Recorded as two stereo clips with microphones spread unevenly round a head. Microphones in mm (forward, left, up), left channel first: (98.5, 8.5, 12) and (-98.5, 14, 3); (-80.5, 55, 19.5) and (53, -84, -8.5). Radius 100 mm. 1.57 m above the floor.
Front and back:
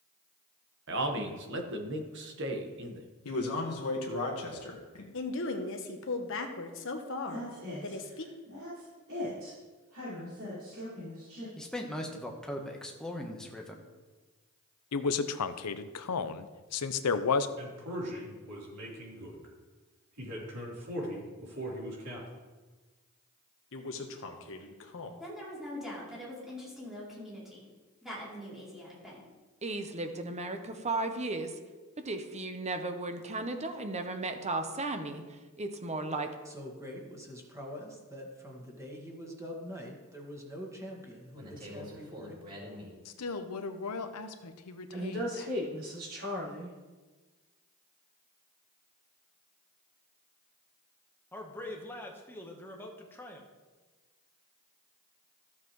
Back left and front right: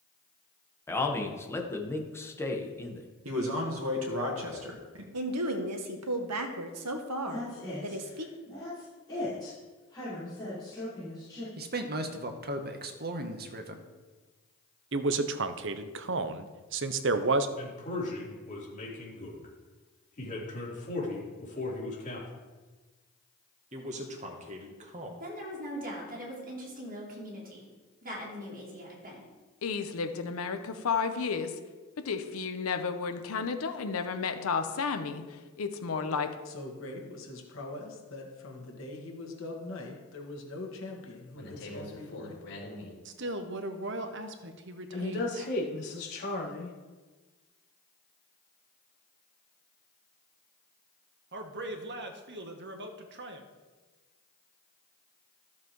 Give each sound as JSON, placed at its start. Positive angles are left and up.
{"t": 0.9, "sound": "a man speaking", "azimuth_deg": -150, "distance_m": 1.4}
{"t": 3.2, "sound": "a man speaking", "azimuth_deg": -20, "distance_m": 1.6}
{"t": 5.1, "sound": "a woman speaking", "azimuth_deg": -30, "distance_m": 1.1}
{"t": 7.2, "sound": "a woman speaking", "azimuth_deg": -155, "distance_m": 5.0}
{"t": 11.6, "sound": "a man speaking", "azimuth_deg": -90, "distance_m": 1.0}
{"t": 14.9, "sound": "a man speaking", "azimuth_deg": -15, "distance_m": 0.6}
{"t": 17.6, "sound": "a man speaking", "azimuth_deg": -175, "distance_m": 3.5}
{"t": 23.7, "sound": "a man speaking", "azimuth_deg": 15, "distance_m": 1.1}
{"t": 25.2, "sound": "a woman speaking", "azimuth_deg": -95, "distance_m": 3.0}
{"t": 29.6, "sound": "a woman speaking", "azimuth_deg": 120, "distance_m": 0.9}
{"t": 36.5, "sound": "a man speaking", "azimuth_deg": 100, "distance_m": 1.8}
{"t": 41.4, "sound": "a man speaking", "azimuth_deg": 130, "distance_m": 4.5}
{"t": 43.0, "sound": "a woman speaking", "azimuth_deg": -10, "distance_m": 0.8}
{"t": 44.9, "sound": "a woman speaking", "azimuth_deg": 165, "distance_m": 3.5}
{"t": 51.3, "sound": "a man speaking", "azimuth_deg": -80, "distance_m": 1.1}